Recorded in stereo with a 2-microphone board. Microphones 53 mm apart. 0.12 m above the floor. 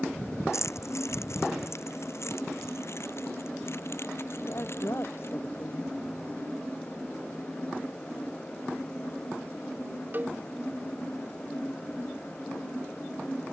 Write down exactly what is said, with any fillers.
That's nuts, sort of thing.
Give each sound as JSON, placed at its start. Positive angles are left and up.
{"t": 0.5, "sound": "keys jangling", "side_deg": 65}
{"t": 4.5, "sound": "a woman speaking", "side_deg": 50}
{"t": 10.1, "sound": "a cowbell", "side_deg": -40}